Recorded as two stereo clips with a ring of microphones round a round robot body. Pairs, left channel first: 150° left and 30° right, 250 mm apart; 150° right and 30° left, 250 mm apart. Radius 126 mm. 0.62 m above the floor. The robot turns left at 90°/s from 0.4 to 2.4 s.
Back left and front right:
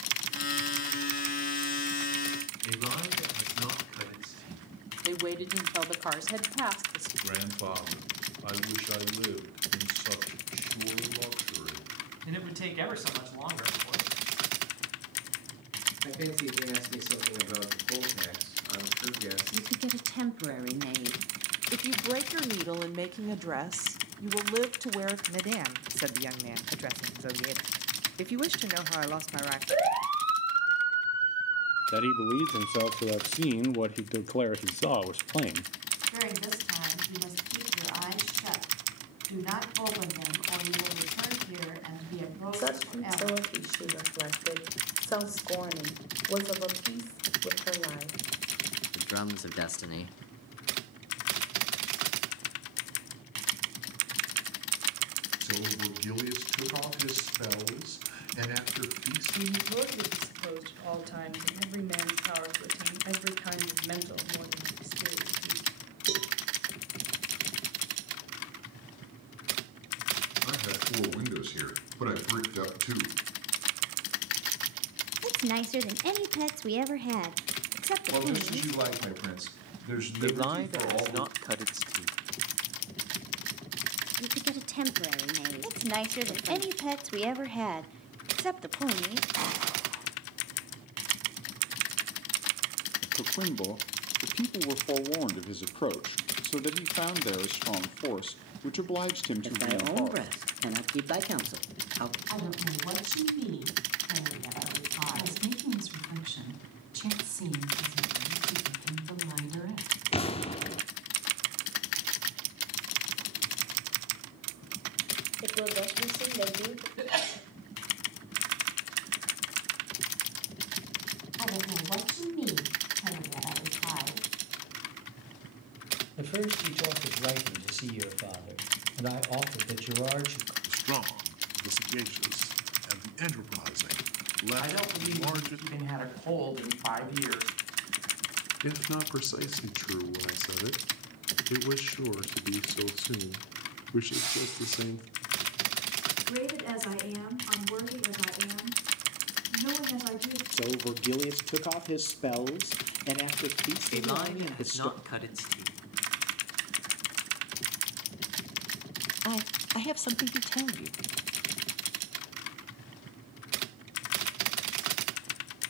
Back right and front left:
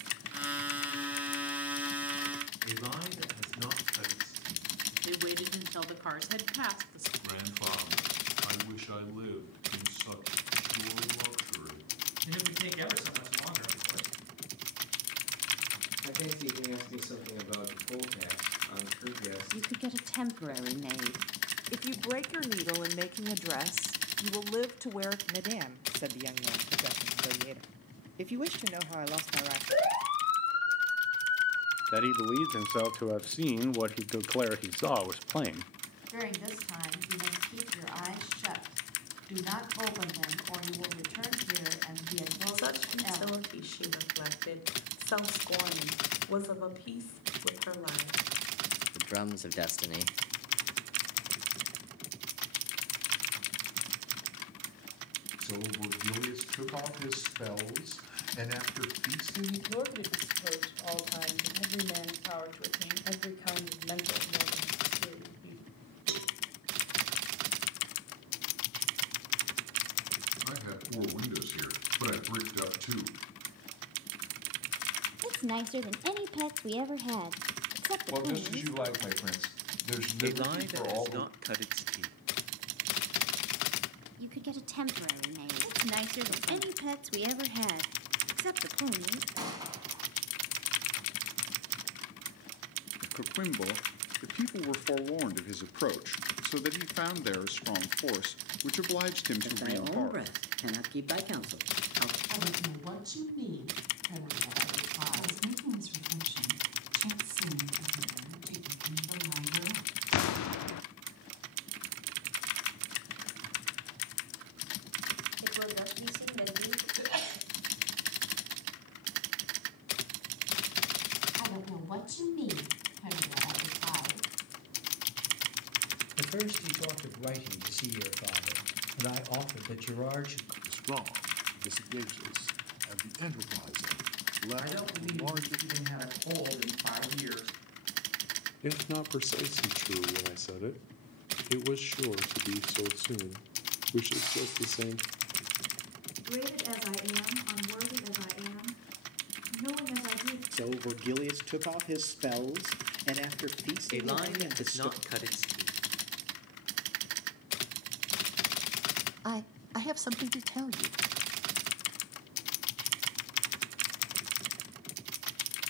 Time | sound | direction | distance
2.6 | a man speaking | 50° right | 9 m
5.0 | a woman speaking | 45° left | 1.6 m
7.2 | a man speaking | 20° left | 3 m
12.2 | a man speaking | 15° right | 5.5 m
16.0 | a man speaking | 80° right | 9 m
19.5 | a woman speaking | 55° right | 1.2 m
21.7 | a woman speaking | 85° right | 1.0 m
25.3 | a man speaking | 20° right | 0.7 m
29.7 | a siren | 110° right | 8 m
31.9 | a man speaking | 130° left | 0.6 m
36.1 | a woman speaking | 55° right | 4.5 m
42.5 | a woman speaking | 130° right | 3 m
49.0 | a man speaking | 160° left | 0.8 m
55.4 | a man speaking | 65° right | 4 m
59.7 | a woman speaking | 75° right | 2.5 m
66.1 | a cowbell | 30° left | 3.5 m
70.4 | a man speaking | 5° left | 5.5 m
75.2 | a woman speaking | 25° right | 0.8 m
78.1 | a man speaking | 65° right | 4 m
80.2 | a man speaking | 35° left | 0.6 m
84.2 | a woman speaking | 25° left | 1.0 m
85.6 | a woman speaking | 55° left | 1.0 m
89.4 | a gunshot | 45° right | 3.5 m
93.0 | a man speaking | 150° right | 1.0 m
99.4 | a man speaking | 10° left | 1.6 m
102.3 | a woman speaking | 45° right | 6.5 m
105.2 | a woman speaking | 5° left | 5 m
110.1 | an explosion | 140° right | 0.7 m
115.4 | a woman speaking | 35° left | 2.5 m
117.0 | a sneeze | straight ahead | 4 m
121.4 | a woman speaking | 125° right | 4 m
126.2 | a man speaking | 95° right | 3 m
130.7 | a man speaking | 35° right | 0.8 m
134.6 | a woman speaking | 20° right | 5.5 m
138.6 | a man speaking | 150° left | 1.2 m
144.1 | crushing | 75° right | 9.5 m
146.2 | a woman speaking | 55° right | 9.5 m
150.5 | a man speaking | 85° left | 1.1 m
153.9 | a man speaking | 160° left | 1.5 m
159.2 | a woman speaking | 95° left | 0.6 m